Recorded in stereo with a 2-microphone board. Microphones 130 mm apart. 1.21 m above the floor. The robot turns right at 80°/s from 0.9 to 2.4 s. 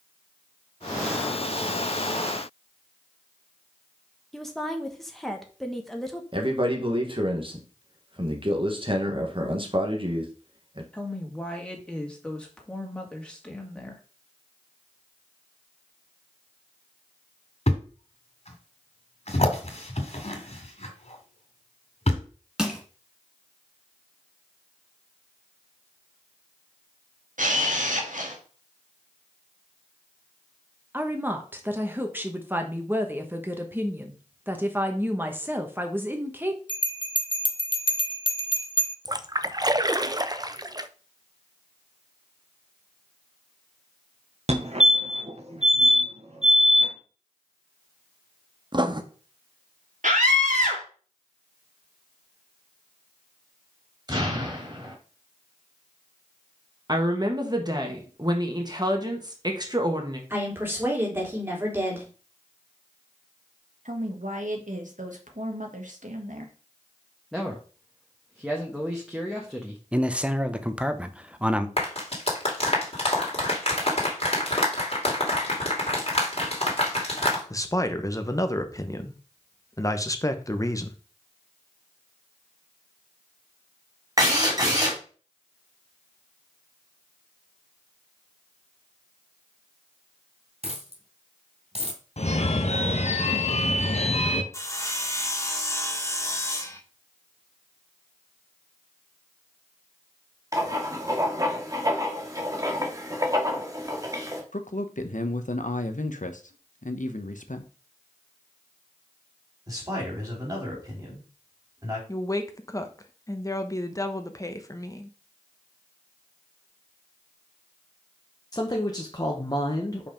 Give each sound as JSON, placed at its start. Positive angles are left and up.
{"t": 4.3, "sound": "a woman speaking", "side_deg": 0, "distance_m": 1.2}
{"t": 6.3, "sound": "a man speaking", "side_deg": -40, "distance_m": 1.5}
{"t": 10.9, "sound": "a woman speaking", "side_deg": 10, "distance_m": 2.0}
{"t": 17.7, "sound": "a thud", "side_deg": 55, "distance_m": 2.0}
{"t": 22.6, "sound": "crushing", "side_deg": -5, "distance_m": 2.0}
{"t": 27.4, "sound": "a camera shutter", "side_deg": -85, "distance_m": 1.5}
{"t": 30.9, "sound": "a woman speaking", "side_deg": -15, "distance_m": 1.0}
{"t": 36.7, "sound": "a bell", "side_deg": 40, "distance_m": 0.9}
{"t": 39.0, "sound": "a splash", "side_deg": -30, "distance_m": 0.5}
{"t": 44.5, "sound": "a fire alarm", "side_deg": -55, "distance_m": 1.4}
{"t": 48.7, "sound": "writing", "side_deg": -35, "distance_m": 0.7}
{"t": 50.0, "sound": "a scream", "side_deg": -85, "distance_m": 3.0}
{"t": 54.1, "sound": "an explosion", "side_deg": -35, "distance_m": 2.0}
{"t": 56.9, "sound": "a woman speaking", "side_deg": -30, "distance_m": 1.4}
{"t": 60.3, "sound": "a woman speaking", "side_deg": -20, "distance_m": 3.0}
{"t": 63.9, "sound": "a woman speaking", "side_deg": -75, "distance_m": 1.4}
{"t": 67.3, "sound": "a man speaking", "side_deg": -5, "distance_m": 1.3}
{"t": 69.9, "sound": "a man speaking", "side_deg": -10, "distance_m": 0.8}
{"t": 71.8, "sound": "a clap", "side_deg": 50, "distance_m": 2.5}
{"t": 77.5, "sound": "a man speaking", "side_deg": 25, "distance_m": 0.9}
{"t": 84.2, "sound": "a drill", "side_deg": -25, "distance_m": 3.5}
{"t": 90.6, "sound": "a dropped coin", "side_deg": -55, "distance_m": 2.5}
{"t": 92.2, "sound": "a phone ringing", "side_deg": 55, "distance_m": 0.9}
{"t": 94.5, "sound": "sawing", "side_deg": 20, "distance_m": 1.2}
{"t": 100.5, "sound": "writing", "side_deg": -25, "distance_m": 1.3}
{"t": 104.5, "sound": "a man speaking", "side_deg": 75, "distance_m": 0.9}
{"t": 109.7, "sound": "a man speaking", "side_deg": -30, "distance_m": 3.5}
{"t": 112.1, "sound": "a woman speaking", "side_deg": 25, "distance_m": 0.9}
{"t": 118.5, "sound": "a man speaking", "side_deg": 30, "distance_m": 1.2}